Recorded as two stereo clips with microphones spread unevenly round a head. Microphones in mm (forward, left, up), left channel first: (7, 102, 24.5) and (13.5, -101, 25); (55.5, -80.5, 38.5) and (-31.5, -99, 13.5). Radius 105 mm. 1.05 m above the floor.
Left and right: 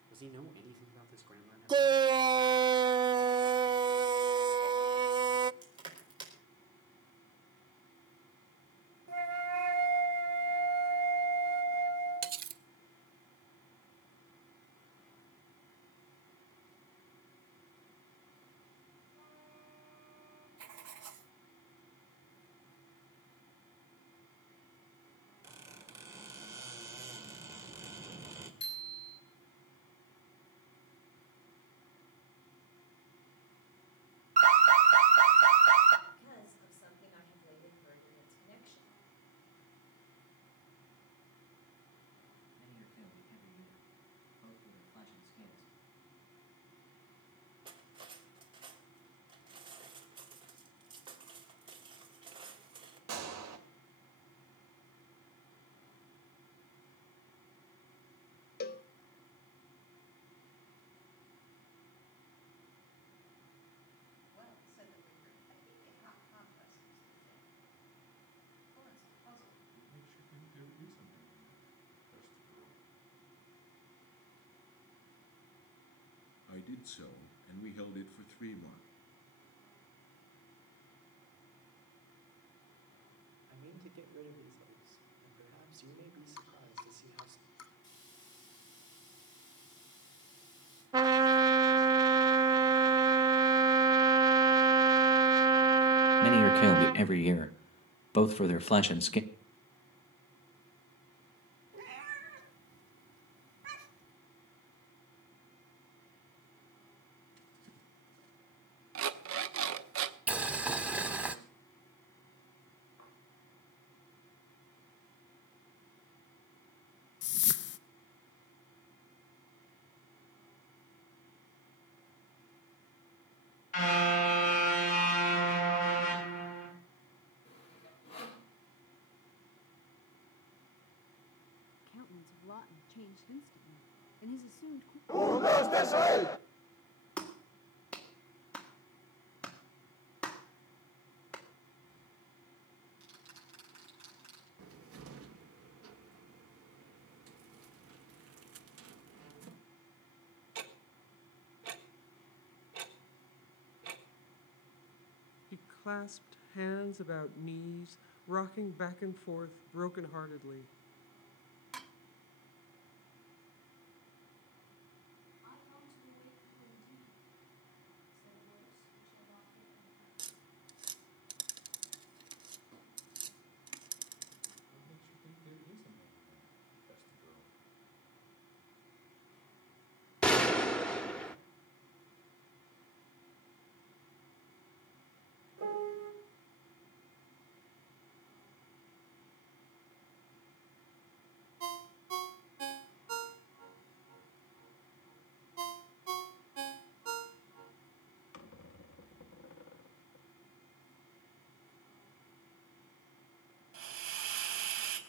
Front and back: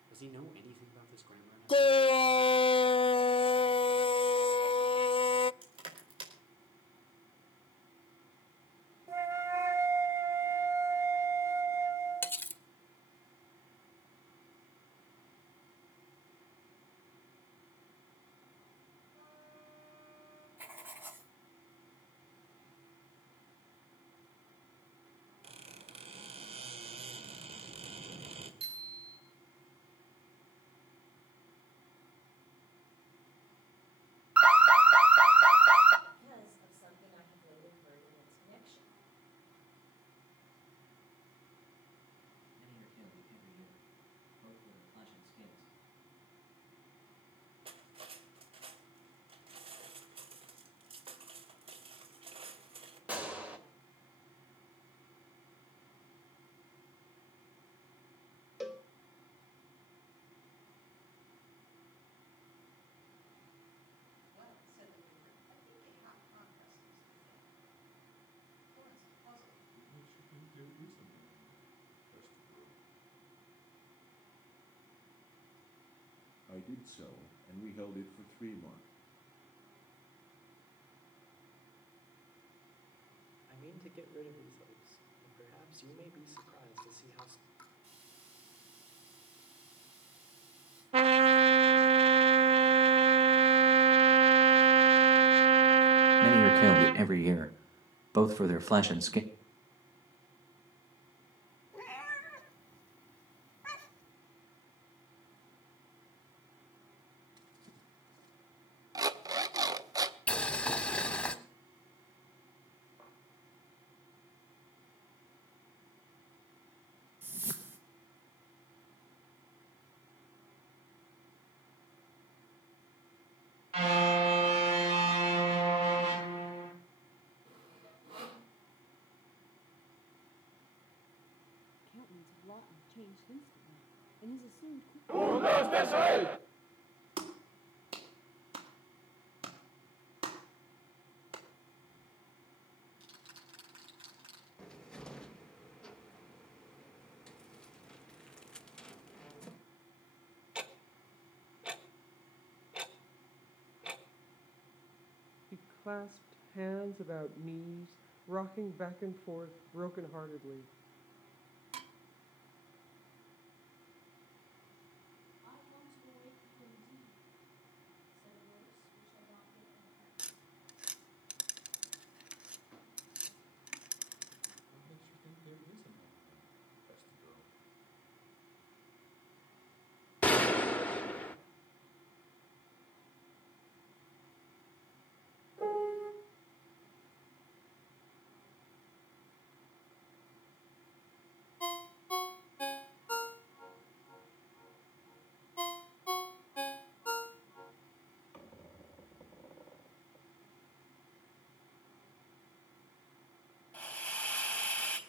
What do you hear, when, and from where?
0.1 s a man speaking: 155° right, 2.5 m; by 2.0 s 175° right, 2.5 m
1.7 s a shout: 20° right, 0.5 m
5.6 s crushing: 155° right, 4.5 m
9.1 s a flute: 105° right, 1.1 m
12.2 s cutlery clinking: 45° right, 0.8 m
19.1 s a flute: 135° right, 7 m
20.6 s writing: 100° right, 2.5 m
25.4 s a squeak: 165° right, 2.0 m
28.6 s a bicycle bell: 155° left, 5.5 m
34.4 s an alarm: 120° right, 1.4 m
36.1 s a woman speaking: 145° left, 4 m
42.6 s a man speaking: 170° left, 7 m
47.6 s cutlery clinking: 155° right, 1.7 m
53.1 s a gunshot: 95° right, 3 m
58.6 s a cowbell: 120° left, 0.5 m
64.3 s a woman speaking: 170° left, 8.5 m
69.7 s a man speaking: 175° right, 6 m
76.5 s a man speaking: 95° left, 2.5 m
83.5 s a man speaking: 95° right, 4 m
86.4 s dripping: 95° left, 2 m
87.8 s frying: 160° left, 10 m
90.9 s a trumpet: 160° right, 0.5 m
96.2 s a man speaking: 150° left, 1.3 m
101.7 s a cat meowing: 55° right, 3 m
107.4 s a drawer: 135° right, 8 m
109.0 s an alarm clock: 115° right, 1.1 m
110.3 s boiling: 10° right, 1.0 m
113.0 s a thud: 125° left, 9.5 m
117.2 s a whoosh: 125° left, 0.6 m
123.7 s a car horn: 145° left, 7 m
127.5 s sawing: 155° left, 3.5 m
131.9 s a woman speaking: 60° left, 0.5 m
135.1 s a shout: 155° left, 0.5 m
137.2 s a clap: 175° left, 1.9 m
141.8 s ticking: 150° right, 7 m
144.6 s a cupboard door: 70° right, 1.0 m
150.6 s ticking: 95° right, 1.7 m
155.5 s a woman speaking: 115° left, 0.6 m
161.7 s dishes clattering: straight behind, 0.7 m
165.4 s a woman speaking: 140° left, 9 m
170.2 s tapping: 135° right, 0.8 m
174.7 s a man speaking: 150° right, 5.5 m
180.2 s a gunshot: 10° left, 0.7 m
185.6 s a piano: 100° right, 5 m
191.6 s a ringtone: 65° right, 0.6 m
198.3 s a squeak: 80° left, 0.6 m
203.7 s a hiss: 65° right, 4 m